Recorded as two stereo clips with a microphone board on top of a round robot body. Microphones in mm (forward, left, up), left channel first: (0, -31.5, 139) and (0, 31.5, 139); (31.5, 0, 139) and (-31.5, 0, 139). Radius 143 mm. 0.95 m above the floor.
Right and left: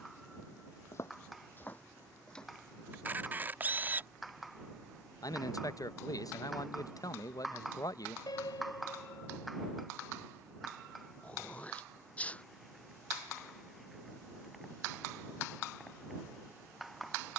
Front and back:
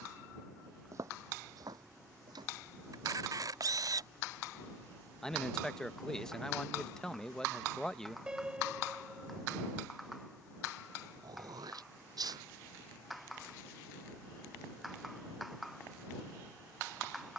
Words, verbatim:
I'm an inspector of police, and I want you to tell me what has brought you...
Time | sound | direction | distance
0.9 | footsteps | 135° right | ?
2.9 | a camera shutter | 150° left | ?
5.2 | a man speaking | 80° right | ?
8.3 | a piano | 105° right | ?
11.2 | throat clearing | 160° right | ?